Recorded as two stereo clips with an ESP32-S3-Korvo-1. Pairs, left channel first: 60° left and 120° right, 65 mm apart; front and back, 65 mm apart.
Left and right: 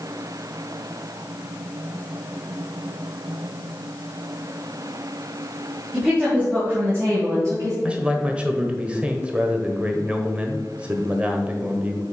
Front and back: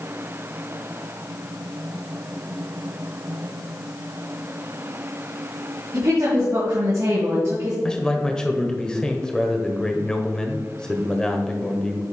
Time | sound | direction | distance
5.9 | a woman speaking | 170° left | 2.5 m
7.8 | a man speaking | 65° right | 1.1 m